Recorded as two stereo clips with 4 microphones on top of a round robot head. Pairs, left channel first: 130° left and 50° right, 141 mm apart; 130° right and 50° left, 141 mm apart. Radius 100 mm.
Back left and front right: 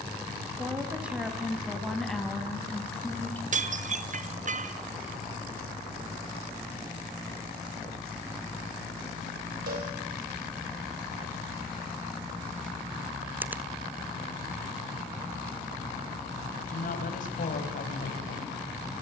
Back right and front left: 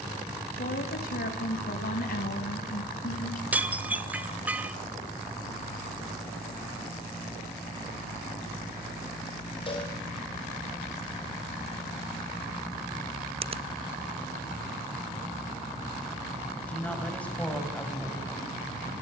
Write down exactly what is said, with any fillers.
Stir the turkey for one hour until smooth. Do not let it spoil overnight.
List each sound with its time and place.
0.6 s a woman speaking: 130° right, 3.5 m; by 3.4 s 155° right, 4 m
3.5 s dishes clattering: 25° right, 1.5 m
9.7 s a cowbell: 75° right, 5.5 m
13.4 s a finger snap: 25° left, 1.2 m
16.6 s a woman speaking: 150° left, 3.5 m